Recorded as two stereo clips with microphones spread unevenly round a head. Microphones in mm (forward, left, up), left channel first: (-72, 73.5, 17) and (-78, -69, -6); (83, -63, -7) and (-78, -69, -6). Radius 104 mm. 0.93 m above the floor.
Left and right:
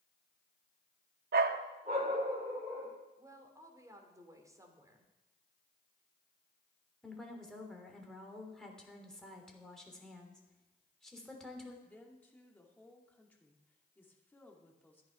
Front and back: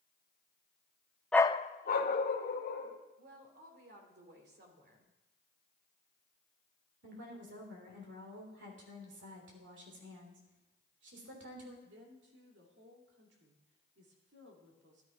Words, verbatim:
Well, I'll be out of the way somewhere. And when it was over and Raoul had turned aside to wash his hands, she slipped onto it. Then, too, the whole country is filled with those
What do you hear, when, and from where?
1.3 s a dog barking: 85° right, 0.5 m; by 3.0 s 10° right, 2.5 m
3.2 s a woman speaking: 160° right, 2.5 m
7.0 s a woman speaking: 175° left, 3 m
11.8 s a woman speaking: 170° left, 2.5 m